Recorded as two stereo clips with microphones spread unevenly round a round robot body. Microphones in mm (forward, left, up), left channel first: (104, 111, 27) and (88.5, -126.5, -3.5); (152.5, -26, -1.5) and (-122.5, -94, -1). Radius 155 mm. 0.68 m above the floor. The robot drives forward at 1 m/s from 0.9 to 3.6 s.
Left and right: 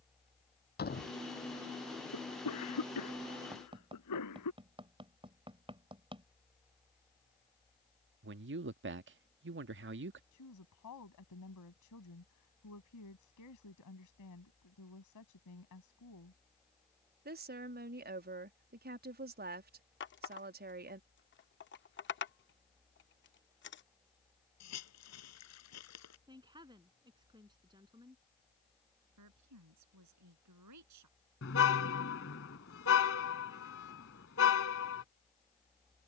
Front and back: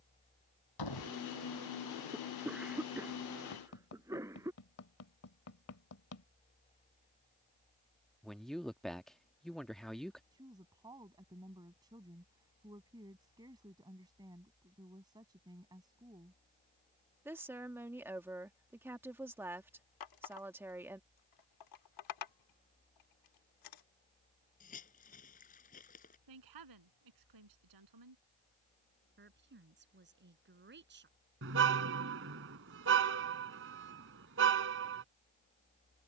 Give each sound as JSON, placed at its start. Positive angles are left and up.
{"t": 0.8, "sound": "a door slam", "azimuth_deg": 35}
{"t": 2.1, "sound": "a cough", "azimuth_deg": 105}
{"t": 3.5, "sound": "tapping", "azimuth_deg": -25}
{"t": 8.2, "sound": "a man speaking", "azimuth_deg": -75}
{"t": 10.3, "sound": "a woman speaking", "azimuth_deg": 115}
{"t": 17.2, "sound": "a woman speaking", "azimuth_deg": -85}
{"t": 20.0, "sound": "a running tap", "azimuth_deg": 40}
{"t": 24.6, "sound": "a hiss", "azimuth_deg": 80}
{"t": 26.3, "sound": "a woman speaking", "azimuth_deg": -170}
{"t": 29.2, "sound": "a woman speaking", "azimuth_deg": -115}
{"t": 31.4, "sound": "a car horn", "azimuth_deg": 140}